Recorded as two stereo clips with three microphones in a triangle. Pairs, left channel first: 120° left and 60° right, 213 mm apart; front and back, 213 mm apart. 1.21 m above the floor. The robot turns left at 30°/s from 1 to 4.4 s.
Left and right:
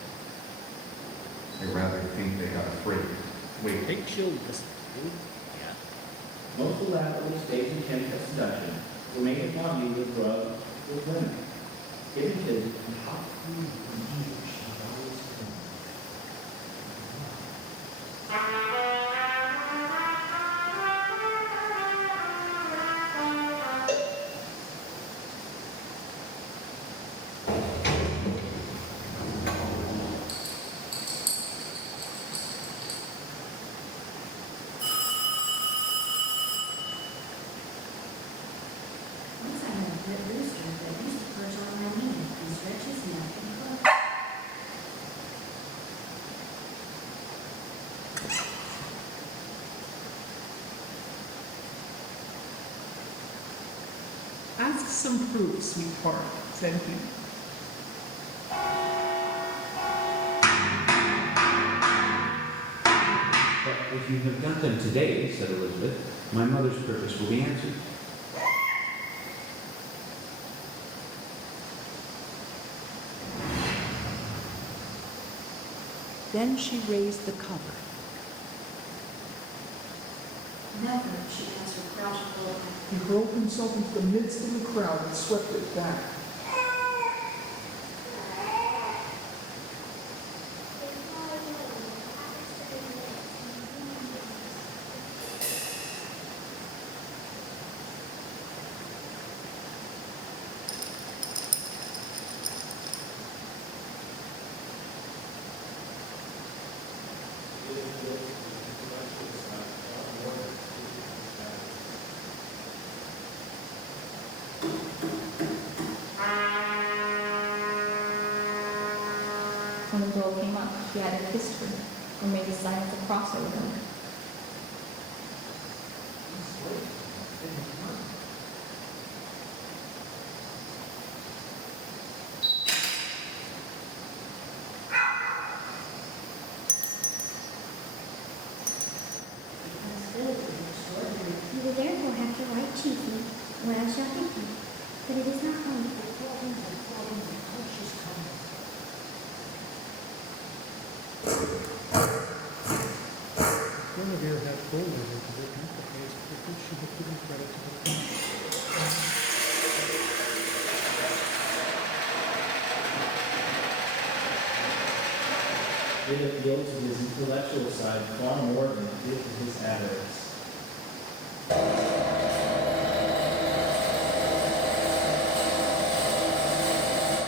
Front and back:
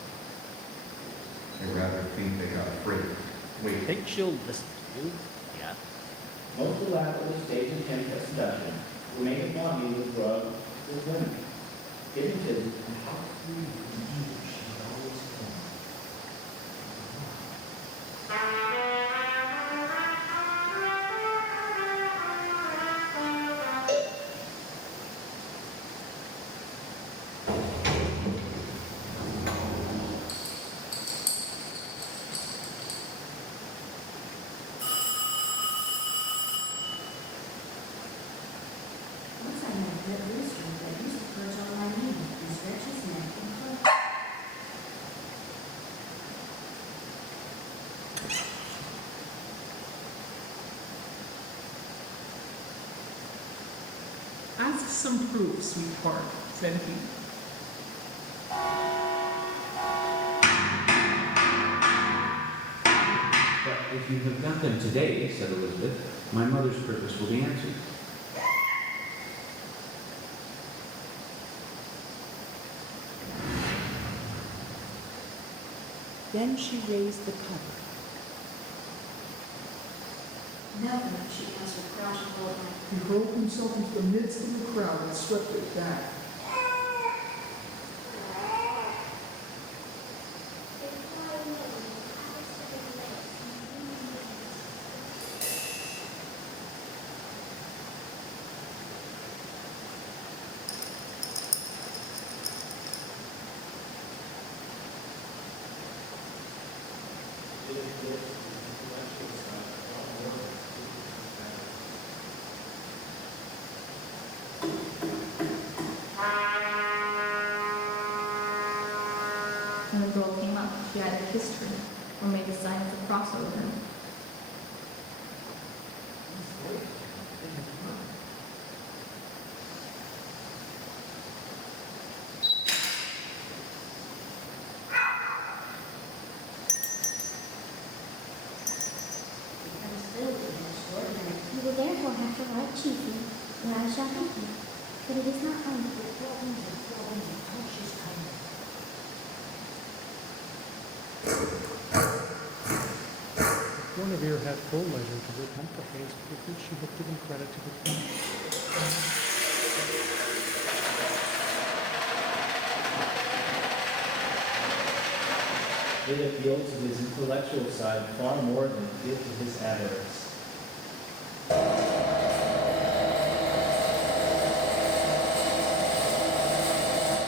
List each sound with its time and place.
1.6 s a man speaking: 145° right, 2.5 m; by 3.8 s 150° left, 2.5 m
3.9 s a man speaking: 100° left, 0.5 m; by 5.8 s 85° left, 0.5 m
6.5 s a man speaking: 50° right, 3.5 m
12.7 s a man speaking: 40° right, 4 m
18.3 s a trumpet: 5° left, 4.5 m
23.9 s a cowbell: 140° right, 1.5 m
27.5 s a sliding door: 150° left, 1.1 m
30.3 s a rattle: 5° left, 1.6 m
34.8 s a phone ringing: 105° left, 4.5 m
39.4 s a woman speaking: 35° right, 2.5 m
43.8 s a dog barking: 15° left, 0.6 m
48.1 s a squeak: 175° right, 0.5 m
54.6 s a woman speaking: 160° left, 0.9 m
58.5 s a buzzer: 65° left, 2.5 m
60.4 s hammering: 50° left, 1.1 m
63.6 s a man speaking: 120° right, 1.3 m
68.3 s a baby crying: 55° left, 4 m
73.1 s a whoosh: straight behind, 1.8 m
76.3 s a woman speaking: 155° right, 0.6 m
80.7 s a woman speaking: 40° right, 3 m
82.9 s a woman speaking: 165° right, 1.4 m
86.4 s a cat meowing: 65° left, 3 m
90.8 s a woman speaking: 55° left, 4.5 m
95.1 s tapping: 35° left, 2.5 m
100.7 s a rattle: 50° right, 0.5 m
107.6 s a man speaking: 20° right, 4 m
114.6 s keys jangling: 80° right, 1.9 m
116.2 s a trumpet: 105° left, 3.5 m
119.9 s a woman speaking: straight ahead, 1.5 m
126.3 s a man speaking: 55° left, 3.5 m
132.4 s a camera shutter: 170° right, 3 m
134.9 s an explosion: 155° left, 3.5 m
136.7 s a doorbell: 10° right, 0.5 m
139.6 s a woman speaking: 70° right, 2.5 m
141.5 s a woman speaking: 110° right, 1.4 m
145.9 s a man speaking: 60° left, 1.9 m
151.2 s sawing: 175° left, 0.9 m
153.8 s a man speaking: 90° left, 0.7 m
157.8 s a toilet flushing: 150° left, 1.3 m
160.6 s a rattle: 85° left, 1.8 m
166.1 s a man speaking: 90° left, 1.2 m
171.5 s a drill: 40° right, 3 m